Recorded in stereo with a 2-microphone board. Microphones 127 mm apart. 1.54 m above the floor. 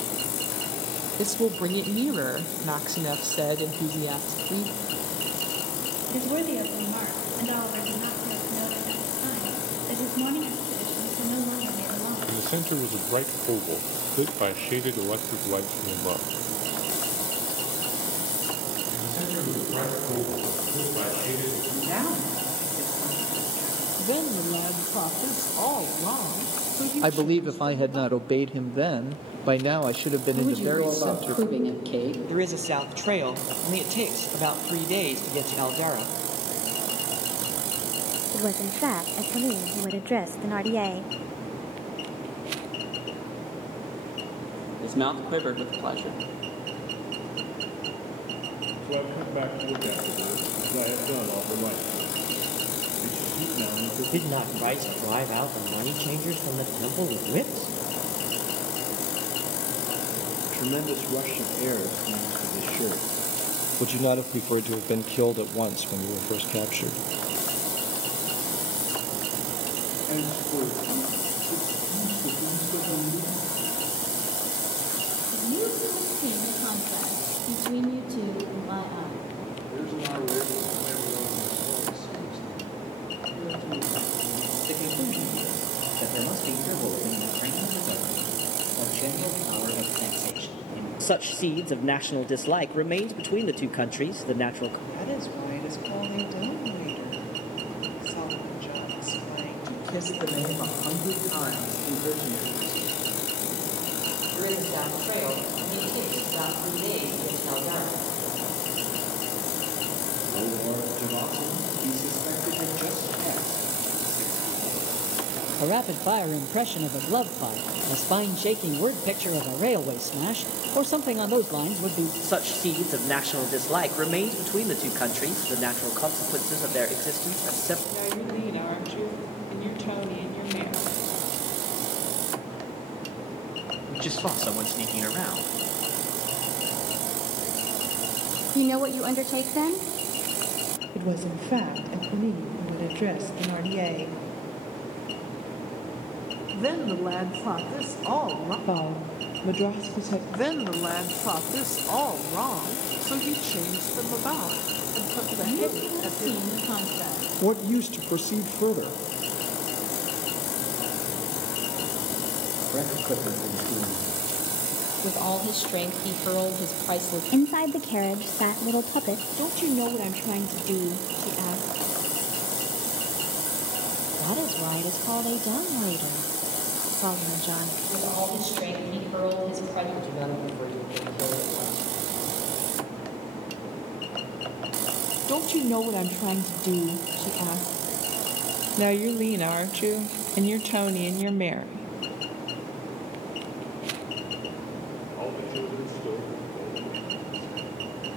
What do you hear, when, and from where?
1.2 s a woman speaking: 35° right (ahead or behind), 1.0 m
6.1 s a woman speaking: 70° right (ahead or behind), 3.5 m
12.3 s a man speaking: 65° right (ahead or behind), 0.9 m
18.9 s a man speaking: 85° right, 10 m
21.7 s a woman speaking: 15° right (ahead or behind), 3.5 m
24.0 s a woman speaking: 50° left (ahead or behind), 1.2 m
27.0 s a man speaking: 40° right (ahead or behind), 0.6 m
30.4 s a woman speaking: 50° right (ahead or behind), 3 m
32.3 s a man speaking: 60° right (ahead or behind), 1.6 m
38.3 s a woman speaking: 15° right (ahead or behind), 0.6 m
44.8 s a man speaking: 40° right (ahead or behind), 2 m
48.8 s a man speaking: 70° right (ahead or behind), 2.5 m
54.1 s a man speaking: 70° right (ahead or behind), 1.9 m
60.5 s a man speaking: 80° left, 1.6 m
63.8 s a man speaking: 60° left (ahead or behind), 0.7 m
70.1 s a man speaking: 70° left (ahead or behind), 3 m
75.3 s a woman speaking: 40° right (ahead or behind), 3.5 m
79.7 s a man speaking: 5° right (ahead or behind), 5.5 m
84.7 s a man speaking: 80° right, 3.5 m
91.0 s a man speaking: 80° left, 0.8 m
94.9 s a woman speaking: 85° left, 3 m
99.7 s a man speaking: 30° left (ahead or behind), 3 m
104.3 s a man speaking: 40° right (ahead or behind), 8 m
110.3 s a man speaking: 85° right, 3.5 m
115.6 s a man speaking: 60° right (ahead or behind), 0.7 m
122.2 s a man speaking: 5° right (ahead or behind), 1.7 m
127.9 s a woman speaking: 60° left (ahead or behind), 3 m
133.9 s a man speaking: 10° left (ahead or behind), 2 m
138.6 s a woman speaking: 25° right (ahead or behind), 1.1 m
140.9 s a woman speaking: 75° right (ahead or behind), 2.5 m
146.5 s a woman speaking: 15° right (ahead or behind), 2.0 m
148.7 s a woman speaking: 70° left (ahead or behind), 1.5 m
150.3 s a woman speaking: centre (ahead or behind), 1.0 m
155.3 s a woman speaking: 40° left (ahead or behind), 2.5 m
157.4 s a woman speaking: 60° left (ahead or behind), 0.7 m
162.7 s a man speaking: 20° right (ahead or behind), 3 m
165.0 s a woman speaking: 40° left (ahead or behind), 1.3 m
167.3 s a woman speaking: 85° left, 0.6 m
169.4 s a woman speaking: 65° right (ahead or behind), 0.8 m
174.2 s a woman speaking: 40° right (ahead or behind), 0.9 m
177.9 s a woman speaking: 60° right (ahead or behind), 7 m
179.9 s a man speaking: 40° left (ahead or behind), 5.5 m
185.3 s a woman speaking: 45° left (ahead or behind), 1.2 m
188.8 s a woman speaking: 60° right (ahead or behind), 0.7 m
195.2 s a man speaking: 20° left (ahead or behind), 7 m